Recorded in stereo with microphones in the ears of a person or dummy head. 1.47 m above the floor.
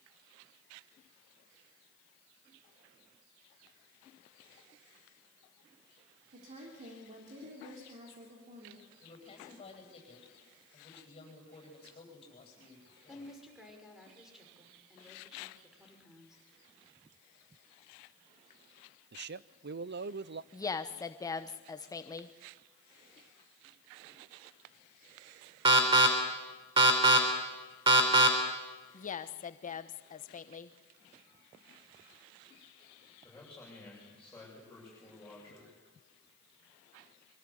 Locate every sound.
6.3 s a woman speaking: 40° right (ahead or behind), 3.5 m
9.0 s a woman speaking: 25° left (ahead or behind), 9 m
13.1 s a woman speaking: 5° right (ahead or behind), 6 m
19.1 s a man speaking: 55° right (ahead or behind), 0.6 m
20.5 s a woman speaking: 20° left (ahead or behind), 1.1 m
25.6 s an alarm: 30° right (ahead or behind), 3 m
28.9 s a woman speaking: 40° left (ahead or behind), 1.2 m
33.2 s a man speaking: 5° left (ahead or behind), 7.5 m